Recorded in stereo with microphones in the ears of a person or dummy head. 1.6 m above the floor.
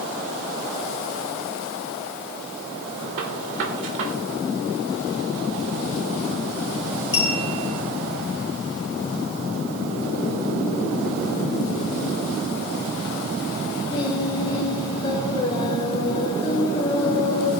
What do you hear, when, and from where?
3.2 s a gunshot: 65° right (ahead or behind), 1.8 m
7.1 s a clink: 25° left (ahead or behind), 2 m
13.9 s singing: 25° left (ahead or behind), 2.5 m